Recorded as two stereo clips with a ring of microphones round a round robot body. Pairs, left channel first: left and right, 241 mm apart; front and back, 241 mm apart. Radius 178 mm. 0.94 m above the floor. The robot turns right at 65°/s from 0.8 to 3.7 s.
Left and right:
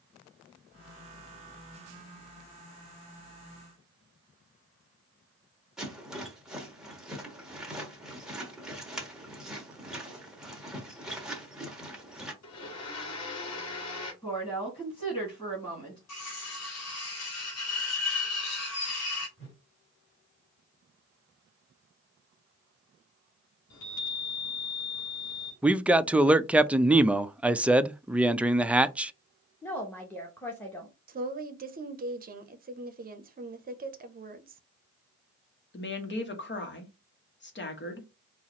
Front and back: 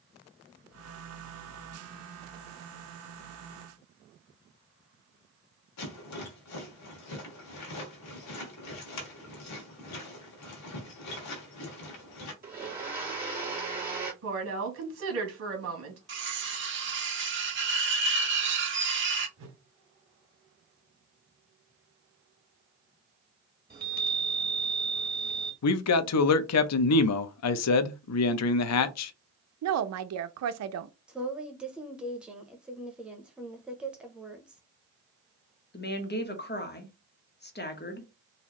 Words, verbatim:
Cornell considered for a moment. We've got to alert Captain Nemo, I said, re-entering the hatch. No, my dear, of course I don't. Slowly disengaging its significance from the thicket of words. The man gave a cry, staggered,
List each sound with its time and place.
5.8 s a rattle: 5° right, 1.3 m
12.4 s a blender: 125° left, 2 m
14.2 s a woman speaking: 160° left, 1.9 m
16.1 s cutlery clinking: 135° left, 1.2 m
19.4 s a whoosh: 150° left, 1.3 m
23.7 s a chime: 125° left, 2 m
25.6 s a man speaking: 5° right, 0.5 m
29.6 s a woman speaking: 175° left, 0.6 m
31.1 s a woman speaking: 95° right, 0.6 m
35.7 s a woman speaking: 50° left, 1.3 m